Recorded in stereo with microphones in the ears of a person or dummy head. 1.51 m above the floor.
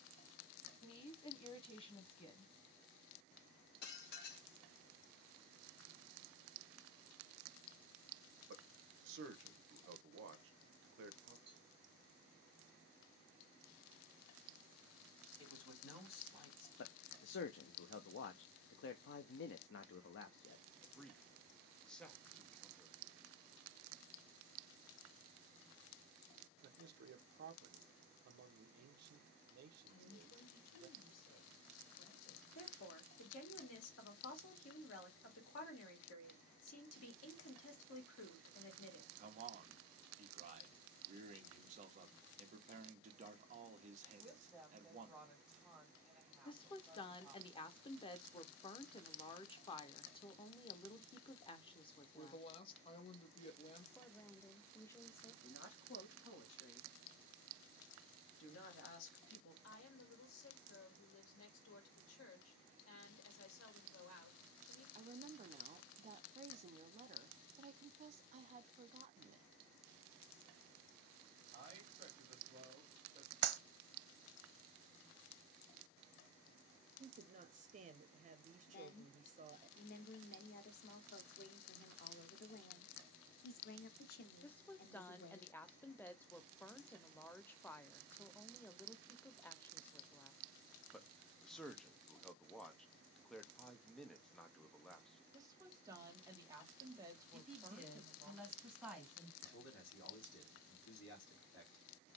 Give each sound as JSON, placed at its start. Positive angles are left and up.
{"t": 0.8, "sound": "a woman speaking", "side_deg": 25, "distance_m": 1.2}
{"t": 3.8, "sound": "dishes clattering", "side_deg": 60, "distance_m": 1.6}
{"t": 8.5, "sound": "a man speaking", "side_deg": -70, "distance_m": 0.9}
{"t": 11.5, "sound": "a cowbell", "side_deg": -10, "distance_m": 2.0}
{"t": 15.4, "sound": "a man speaking", "side_deg": 80, "distance_m": 2.5}
{"t": 16.8, "sound": "a man speaking", "side_deg": 60, "distance_m": 0.5}
{"t": 20.8, "sound": "a man speaking", "side_deg": 5, "distance_m": 1.0}
{"t": 26.6, "sound": "a man speaking", "side_deg": -55, "distance_m": 0.9}
{"t": 29.9, "sound": "a woman speaking", "side_deg": 50, "distance_m": 1.7}
{"t": 32.5, "sound": "a woman speaking", "side_deg": 85, "distance_m": 2.0}
{"t": 39.2, "sound": "a man speaking", "side_deg": -40, "distance_m": 1.1}
{"t": 44.1, "sound": "a woman speaking", "side_deg": -5, "distance_m": 2.0}
{"t": 46.5, "sound": "a woman speaking", "side_deg": 25, "distance_m": 0.6}
{"t": 52.1, "sound": "a woman speaking", "side_deg": 30, "distance_m": 0.9}
{"t": 54.0, "sound": "a woman speaking", "side_deg": 10, "distance_m": 0.6}
{"t": 55.4, "sound": "a woman speaking", "side_deg": 80, "distance_m": 1.7}
{"t": 59.6, "sound": "a woman speaking", "side_deg": 90, "distance_m": 2.5}
{"t": 65.0, "sound": "a woman speaking", "side_deg": -35, "distance_m": 0.5}
{"t": 71.5, "sound": "a man speaking", "side_deg": -30, "distance_m": 1.6}
{"t": 73.4, "sound": "a clap", "side_deg": -70, "distance_m": 0.7}
{"t": 77.0, "sound": "a woman speaking", "side_deg": -40, "distance_m": 0.6}
{"t": 78.7, "sound": "a woman speaking", "side_deg": 45, "distance_m": 0.9}
{"t": 84.4, "sound": "a woman speaking", "side_deg": 10, "distance_m": 0.6}
{"t": 90.9, "sound": "a man speaking", "side_deg": 5, "distance_m": 0.7}
{"t": 95.3, "sound": "a woman speaking", "side_deg": -20, "distance_m": 1.7}
{"t": 97.3, "sound": "a woman speaking", "side_deg": -5, "distance_m": 2.5}
{"t": 99.4, "sound": "a man speaking", "side_deg": 80, "distance_m": 2.5}